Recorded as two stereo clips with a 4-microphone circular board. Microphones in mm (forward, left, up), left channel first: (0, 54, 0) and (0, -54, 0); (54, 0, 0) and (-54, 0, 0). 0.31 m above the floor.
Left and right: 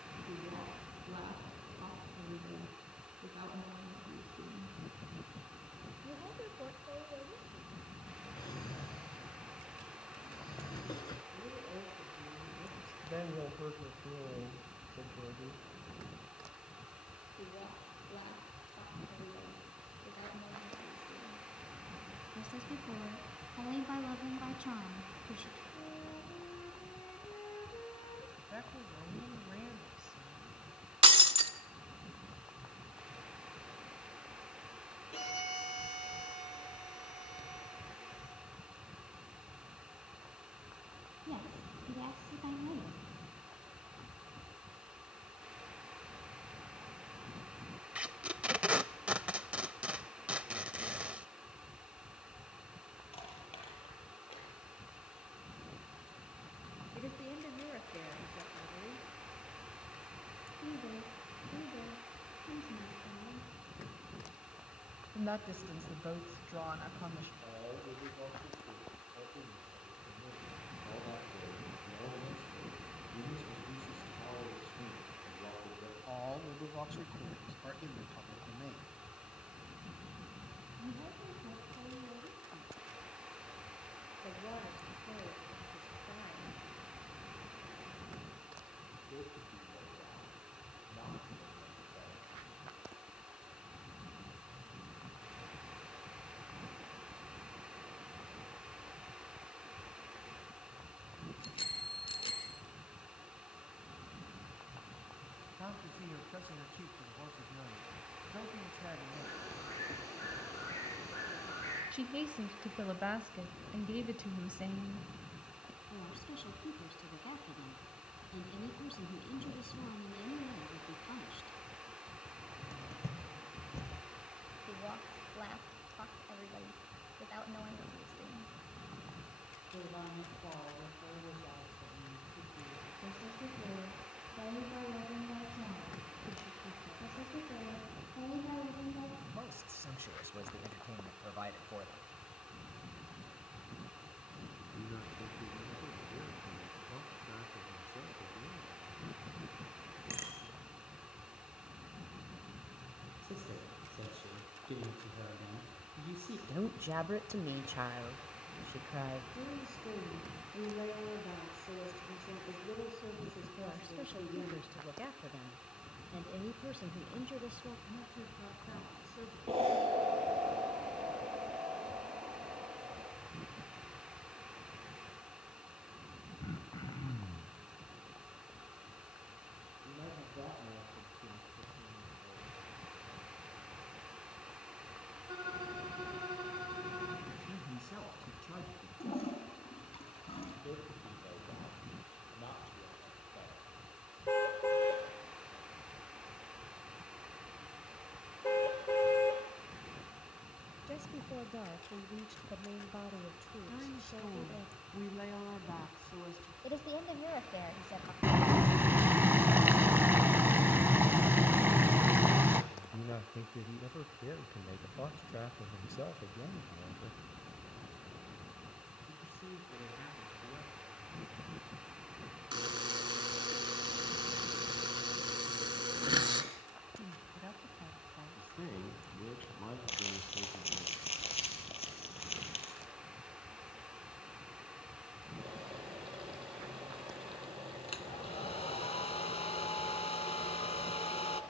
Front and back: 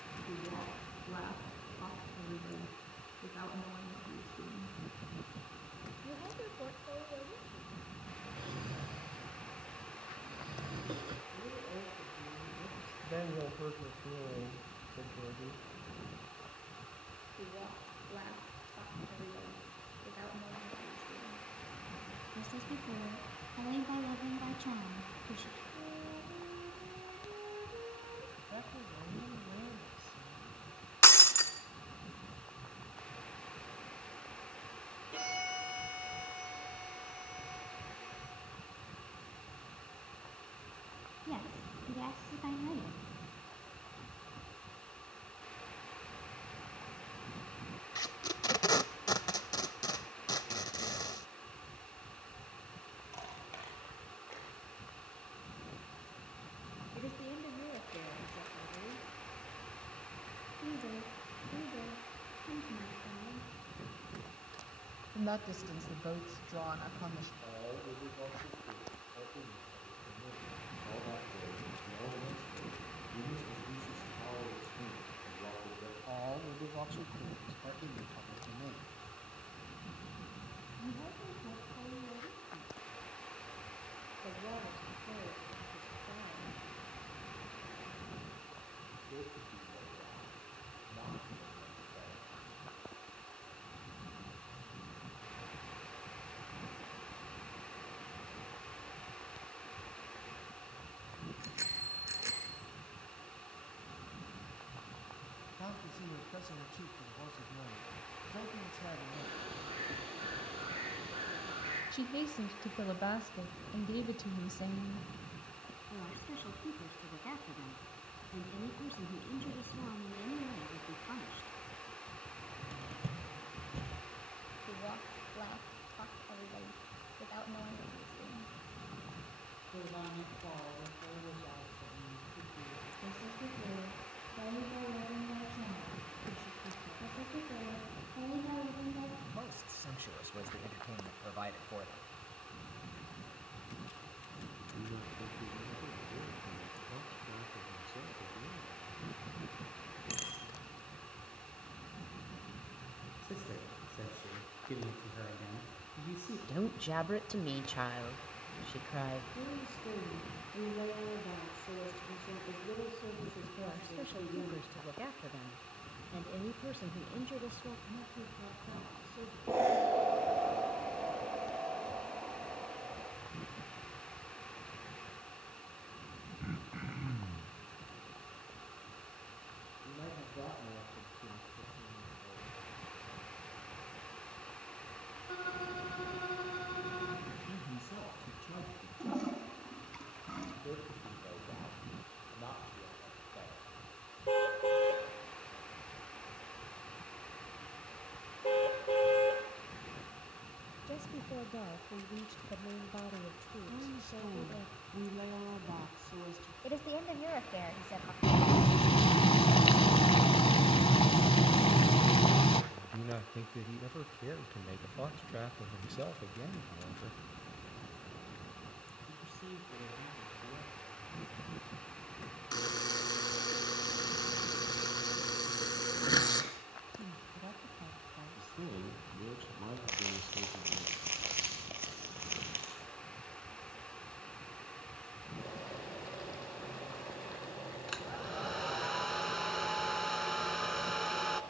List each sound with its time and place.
0.3 s a woman speaking: 65° right, 3.5 m
6.0 s a woman speaking: 115° right, 1.5 m
8.4 s a drawer: 135° left, 1.0 m
11.3 s a woman speaking: 145° right, 7.5 m
13.0 s a woman speaking: 130° right, 1.6 m
17.4 s a woman speaking: 120° left, 5.5 m
22.4 s a woman speaking: 170° right, 3 m
25.7 s a flute: 145° left, 3.5 m
28.4 s a woman speaking: 170° right, 1.9 m
31.0 s breaking glass: 65° right, 1.0 m
35.1 s a violin: 105° left, 8 m
41.3 s a woman speaking: 85° right, 2.5 m
48.0 s tape being pulled: 20° right, 0.5 m
53.1 s crushing: 65° left, 9.5 m
57.0 s a woman speaking: 10° left, 4 m
60.6 s a woman speaking: 75° left, 5.5 m
65.2 s a woman speaking: 150° right, 1.6 m
67.4 s a man speaking: 125° right, 7.5 m
70.8 s a man speaking: 55° left, 9 m
76.1 s a man speaking: 175° left, 1.6 m
80.8 s a woman speaking: 65° right, 2.5 m
84.2 s a woman speaking: 145° left, 4.5 m
89.1 s a man speaking: 135° left, 6 m
101.4 s a bicycle bell: 120° left, 2.5 m
105.6 s a man speaking: 20° right, 2 m
109.1 s a bird: 150° left, 6.5 m
111.9 s a woman speaking: 15° right, 1.4 m
115.9 s a woman speaking: 70° left, 3 m
122.2 s a cupboard door: 155° left, 3.5 m
124.7 s a woman speaking: 5° left, 1.2 m
129.7 s a woman speaking: 35° left, 8.5 m
133.0 s a woman speaking: 170° right, 8 m
137.0 s a woman speaking: 135° left, 6.5 m
139.2 s a man speaking: 130° right, 1.7 m
144.5 s a man speaking: 160° left, 2.5 m
150.1 s a bicycle bell: 25° right, 4 m
153.2 s a man speaking: 70° right, 5 m
156.5 s a woman speaking: 70° right, 1.0 m
159.3 s a woman speaking: 35° left, 6.5 m
163.6 s a woman speaking: 140° right, 1.1 m
167.9 s a woman speaking: 145° left, 4 m
169.5 s an explosion: 110° right, 7.5 m
176.4 s throat clearing: 110° left, 2 m
179.8 s a man speaking: 60° right, 5.5 m
185.3 s a violin: 45° right, 4 m
187.3 s a man speaking: 5° left, 4 m
189.0 s a toilet flushing: 85° left, 3 m
190.6 s a man speaking: 70° left, 6 m
194.3 s a car horn: 25° left, 3.5 m
200.9 s a woman speaking: straight ahead, 1.1 m
203.7 s a woman speaking: 165° left, 2 m
206.6 s a woman speaking: 55° left, 1.2 m
208.2 s boiling: 20° right, 1.0 m
212.7 s a man speaking: 100° left, 0.9 m
219.1 s a man speaking: 160° left, 5 m
222.5 s a buzzer: 50° right, 1.6 m
227.0 s a woman speaking: 160° right, 1.6 m
228.4 s a man speaking: 165° left, 2.5 m
229.9 s crumpling: 110° left, 3.5 m
235.4 s boiling: 55° right, 8 m
237.9 s a hair dryer: 85° left, 1.8 m